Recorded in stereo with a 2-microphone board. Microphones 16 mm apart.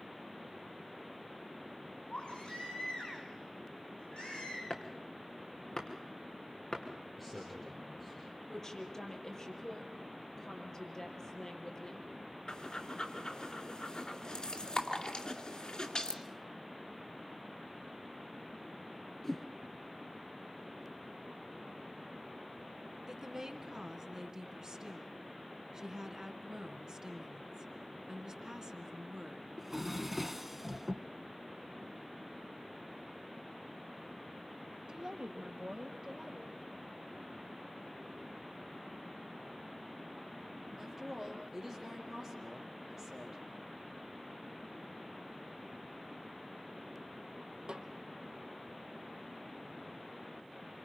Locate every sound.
2.1 s a baby crying: 70° left (ahead or behind), 7 m
4.7 s chopping: 35° left (ahead or behind), 3 m
7.2 s a man speaking: centre (ahead or behind), 5 m
8.5 s a woman speaking: 25° left (ahead or behind), 4 m
12.5 s breathing: 50° left (ahead or behind), 2.5 m
19.2 s a whoosh: 15° left (ahead or behind), 1.2 m
23.1 s a woman speaking: 40° right (ahead or behind), 2 m
29.6 s a drawer: 10° right (ahead or behind), 0.7 m
34.9 s a woman speaking: 70° right (ahead or behind), 4 m
40.8 s a woman speaking: 30° right (ahead or behind), 6 m
47.7 s a snare drum: 70° right (ahead or behind), 1.2 m